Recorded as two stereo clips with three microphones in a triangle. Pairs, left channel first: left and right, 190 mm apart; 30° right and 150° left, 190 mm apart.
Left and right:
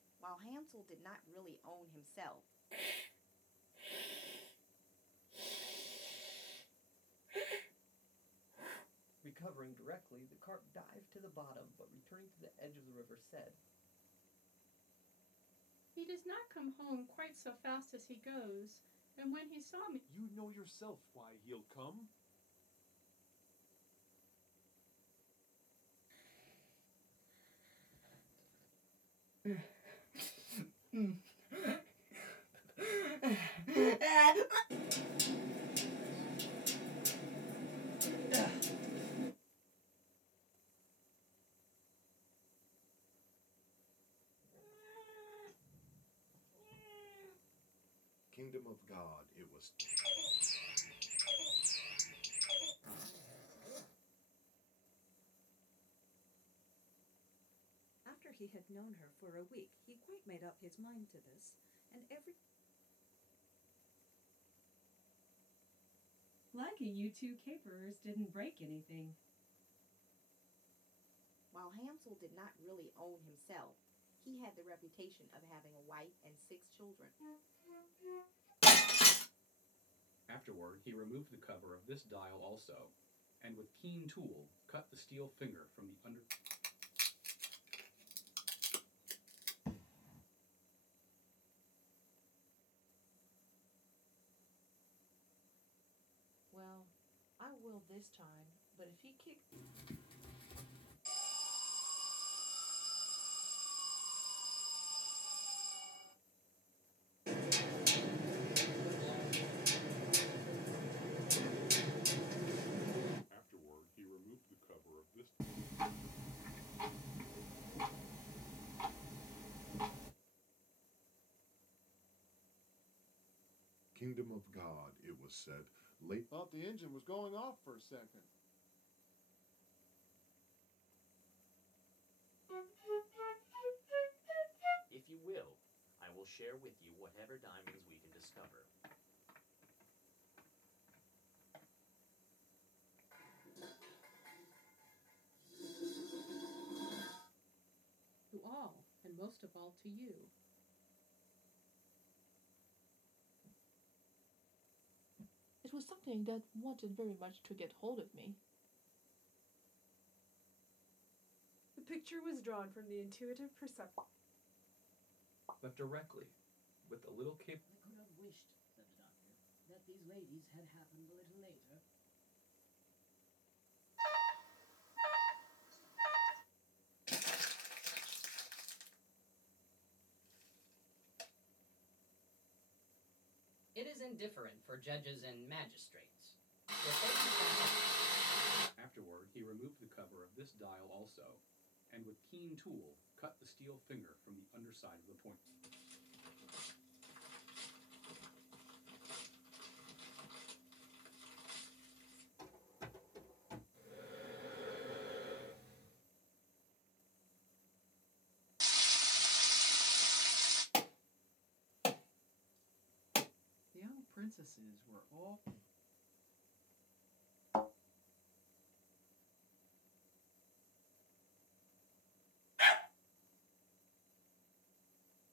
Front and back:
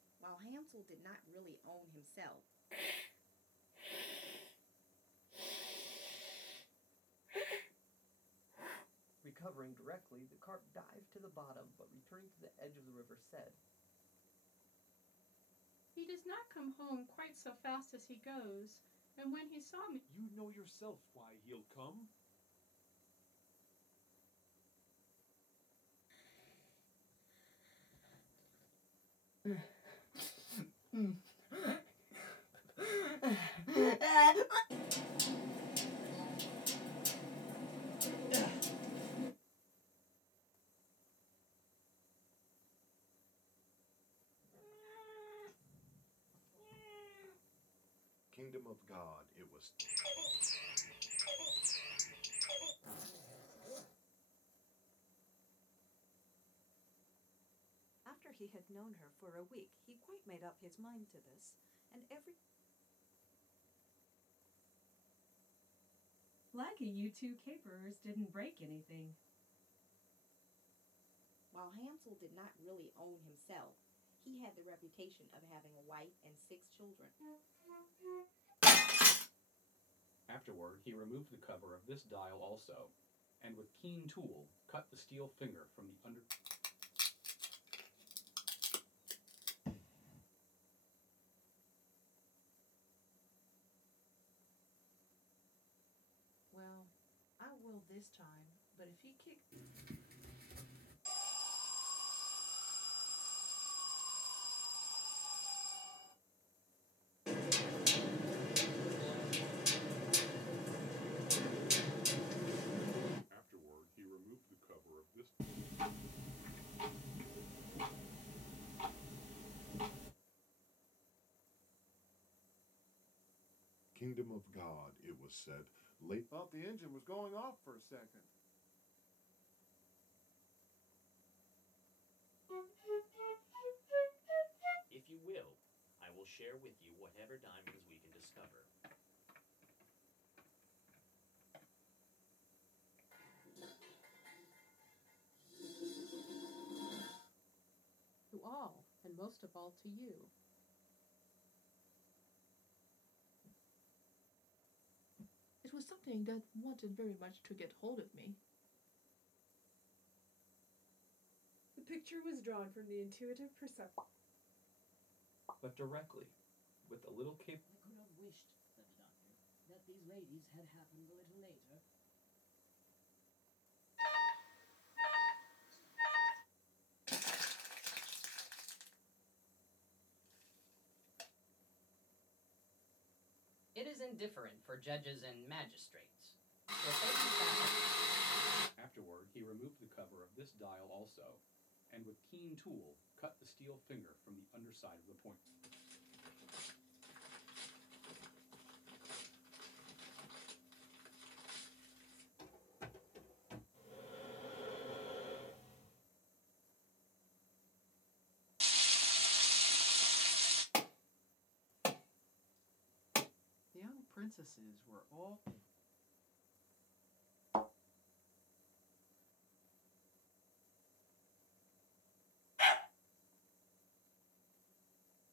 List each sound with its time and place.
0.2 s a woman speaking: 175° left, 0.5 m
2.7 s a hiss: 130° right, 0.7 m
9.2 s a man speaking: 45° left, 0.7 m
16.0 s a woman speaking: 60° right, 0.9 m
20.1 s a man speaking: 25° left, 0.5 m
26.1 s whispering: 50° right, 0.6 m
29.4 s crying: 90° right, 0.5 m
34.7 s knocking: 95° right, 1.2 m
38.3 s a gasp: 80° right, 1.0 m
44.4 s a cat meowing: 120° right, 1.7 m
48.3 s a man speaking: 70° left, 0.6 m
49.8 s a bird: 85° right, 1.5 m
52.8 s a zipper: 90° right, 1.1 m
58.0 s a woman speaking: 60° left, 0.5 m
66.5 s a woman speaking: 135° right, 1.5 m
71.5 s a woman speaking: 150° right, 0.9 m
77.2 s a flute: 125° left, 0.6 m
78.6 s breaking glass: 75° left, 0.7 m
80.3 s a man speaking: 85° right, 1.1 m
86.3 s a crack: 95° right, 0.5 m
89.7 s an explosion: 20° left, 1.2 m
96.5 s a woman speaking: 30° right, 0.8 m
99.5 s writing: 140° left, 0.7 m
101.0 s an alarm: 125° right, 1.4 m
107.3 s knocking: 125° right, 1.2 m
113.3 s a man speaking: 130° left, 0.6 m
115.4 s ticking: 160° right, 1.0 m
124.0 s a man speaking: 70° right, 0.5 m
126.3 s a man speaking: 40° left, 0.5 m
132.5 s a flute: 15° left, 1.5 m
134.9 s a man speaking: 20° left, 0.8 m
137.7 s typing on a keyboard: 155° left, 0.9 m
143.1 s dishes clattering: 20° left, 0.9 m
148.3 s a woman speaking: 100° right, 0.5 m
153.4 s a whoosh: 65° right, 0.7 m
155.6 s a woman speaking: 30° right, 0.5 m
161.8 s a woman speaking: 175° left, 0.7 m
164.0 s a pop: 65° right, 0.5 m
165.6 s a man speaking: 85° right, 1.1 m
167.7 s a man speaking: 65° right, 1.5 m
174.0 s an alarm: 15° right, 0.6 m
177.1 s crumpling: 45° left, 0.8 m
183.8 s a man speaking: 125° right, 1.3 m
186.7 s sawing: 140° right, 1.7 m
188.8 s a man speaking: 65° right, 1.0 m
195.4 s tearing paper: 140° right, 1.4 m
202.4 s running footsteps: 45° right, 1.6 m; by 203.6 s 135° right, 1.6 m
203.7 s breathing: 80° right, 0.7 m
208.6 s frying: 155° right, 0.6 m
210.7 s an alarm: 45° left, 0.8 m
213.7 s a woman speaking: 115° right, 0.8 m
215.5 s an explosion: 125° right, 0.5 m
217.5 s a thud: 150° left, 1.4 m
222.6 s a dog barking: 65° right, 1.8 m